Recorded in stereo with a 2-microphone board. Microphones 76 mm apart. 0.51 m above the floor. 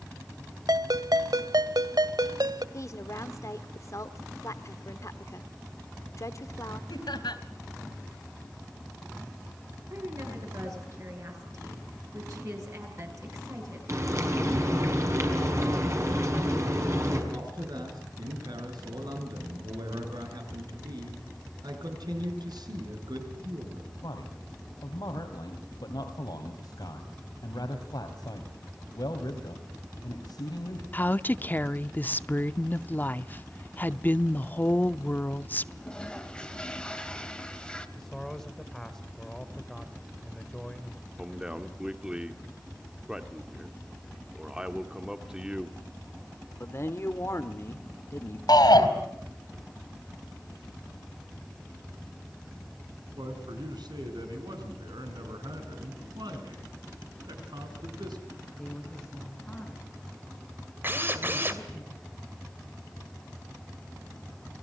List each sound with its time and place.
0.7 s a ringtone: 70° right (ahead or behind), 1.2 m
2.7 s a woman speaking: 45° left (ahead or behind), 1.6 m
6.9 s laughter: 75° left (ahead or behind), 3 m
9.9 s a woman speaking: 50° right (ahead or behind), 9.5 m
13.9 s frying: 45° right (ahead or behind), 6 m
17.3 s a man speaking: 75° right (ahead or behind), 7.5 m
24.0 s a man speaking: 70° left (ahead or behind), 3 m
30.9 s a woman speaking: 25° left (ahead or behind), 0.7 m
35.8 s a toilet flushing: 15° left (ahead or behind), 1.9 m
38.0 s a man speaking: 10° left (ahead or behind), 1.7 m
41.2 s a man speaking: 10° right (ahead or behind), 1.6 m
46.6 s a man speaking: 35° left (ahead or behind), 1.7 m
48.5 s a shout: 70° left (ahead or behind), 4 m
53.2 s a man speaking: 80° right, 6 m
58.6 s a woman speaking: 10° left (ahead or behind), 5 m
60.8 s a drill: 30° right (ahead or behind), 2.5 m